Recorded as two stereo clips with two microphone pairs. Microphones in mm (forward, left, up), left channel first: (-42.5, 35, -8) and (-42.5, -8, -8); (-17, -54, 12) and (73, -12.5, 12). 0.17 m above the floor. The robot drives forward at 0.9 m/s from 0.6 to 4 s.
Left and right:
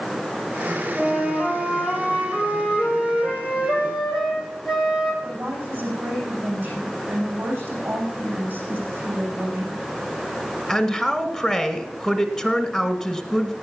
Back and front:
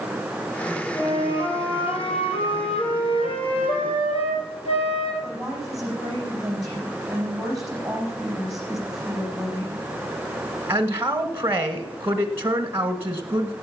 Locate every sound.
0.9 s a flute: 160° right, 3.5 m; by 5.1 s 170° right, 6 m
5.2 s a woman speaking: 60° right, 9.5 m
10.7 s a man speaking: 5° left, 1.0 m